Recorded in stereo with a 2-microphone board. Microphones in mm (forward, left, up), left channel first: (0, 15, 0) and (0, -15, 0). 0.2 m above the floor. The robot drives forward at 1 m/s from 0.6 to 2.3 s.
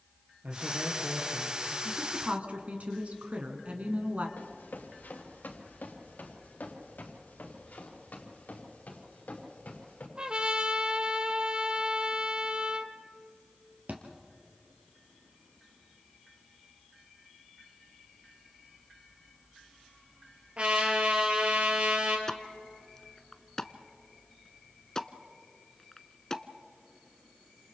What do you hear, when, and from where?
0.4 s a man speaking: 70° right (ahead or behind), 4 m; by 1.8 s 65° right (ahead or behind), 4.5 m
1.9 s a woman speaking: 55° right (ahead or behind), 2.5 m; by 4.3 s 50° right (ahead or behind), 2.5 m
4.4 s running footsteps: 85° left, 3 m; by 10.1 s 60° left (ahead or behind), 5.5 m
10.2 s a trumpet: 35° right (ahead or behind), 1.1 m
13.9 s a thud: 60° right (ahead or behind), 2.5 m
20.6 s a trumpet: 35° right (ahead or behind), 4 m
22.3 s a pop: 25° left (ahead or behind), 0.7 m